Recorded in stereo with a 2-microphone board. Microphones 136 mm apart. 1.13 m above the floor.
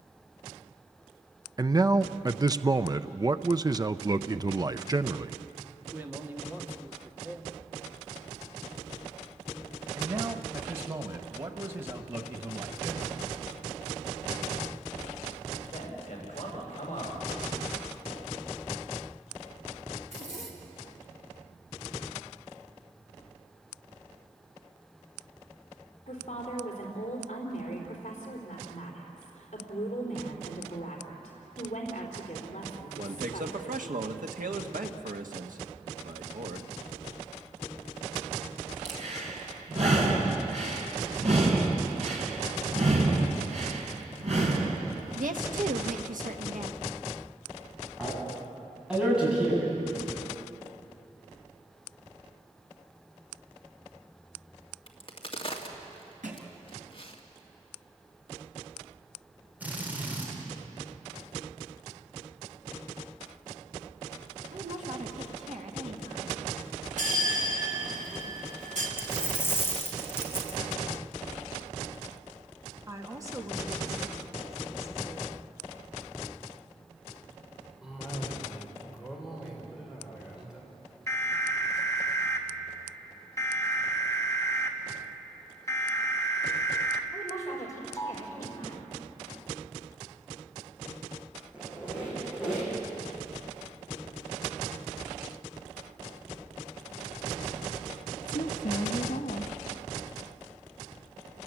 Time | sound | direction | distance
1.6 | a man speaking | 30° right (ahead or behind) | 0.5 m
5.9 | a man speaking | 15° right (ahead or behind) | 1.9 m
10.0 | a man speaking | 40° right (ahead or behind) | 1.4 m
15.7 | a man speaking | 50° left (ahead or behind) | 7.5 m
20.0 | a zipper | 60° right (ahead or behind) | 3 m
26.1 | a woman speaking | 55° left (ahead or behind) | 4 m
33.0 | a man speaking | 80° right | 1.5 m
38.9 | breathing | 55° right (ahead or behind) | 4 m
45.1 | a woman speaking | 75° right (ahead or behind) | 1.4 m
48.0 | a man speaking | 10° right (ahead or behind) | 9.5 m
54.9 | a crack | 40° left (ahead or behind) | 2 m
56.2 | a thud | 75° right (ahead or behind) | 3.5 m
59.6 | a drill | 10° right (ahead or behind) | 4.5 m
64.5 | a woman speaking | 60° right (ahead or behind) | 2.5 m
67.0 | a bell | 65° right (ahead or behind) | 2.5 m
69.0 | a dropped coin | 15° left (ahead or behind) | 3.5 m
72.9 | a woman speaking | 25° right (ahead or behind) | 2 m
77.8 | a cough | 5° right (ahead or behind) | 5.5 m
81.1 | an alarm | 20° left (ahead or behind) | 1.9 m
87.1 | a woman speaking | 25° left (ahead or behind) | 5 m
91.5 | a squeak | 10° right (ahead or behind) | 6 m
98.2 | a woman speaking | 85° left | 1.4 m